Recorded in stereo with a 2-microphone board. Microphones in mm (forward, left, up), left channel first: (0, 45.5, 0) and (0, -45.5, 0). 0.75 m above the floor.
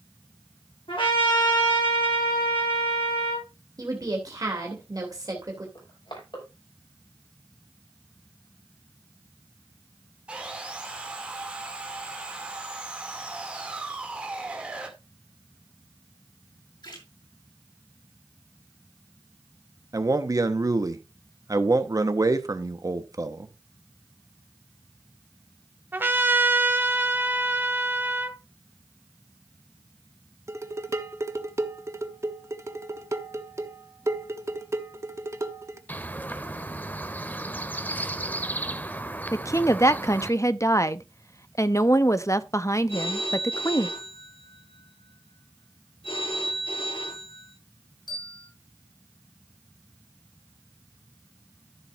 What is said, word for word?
He would be a cad, Noakes said quickly. I won't be unruly. I won't run away from you, old fellow. The king of that country had died, and no one was left behind him but the queen.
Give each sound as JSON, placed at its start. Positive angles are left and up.
{"t": 0.9, "sound": "a trumpet", "side_deg": 75, "distance_m": 7.5}
{"t": 3.8, "sound": "a woman speaking", "side_deg": -40, "distance_m": 2.5}
{"t": 5.8, "sound": "crushing", "side_deg": 60, "distance_m": 5.0}
{"t": 10.3, "sound": "sawing", "side_deg": -10, "distance_m": 2.5}
{"t": 16.8, "sound": "a splash", "side_deg": 55, "distance_m": 4.5}
{"t": 19.9, "sound": "a man speaking", "side_deg": -40, "distance_m": 1.0}
{"t": 25.9, "sound": "a trumpet", "side_deg": -20, "distance_m": 1.3}
{"t": 30.5, "sound": "dishes clattering", "side_deg": -30, "distance_m": 0.9}
{"t": 35.9, "sound": "a bird", "side_deg": 20, "distance_m": 0.7}
{"t": 39.3, "sound": "a woman speaking", "side_deg": 35, "distance_m": 0.6}
{"t": 42.9, "sound": "a phone ringing", "side_deg": 85, "distance_m": 8.5}
{"t": 48.1, "sound": "a bell", "side_deg": 55, "distance_m": 5.5}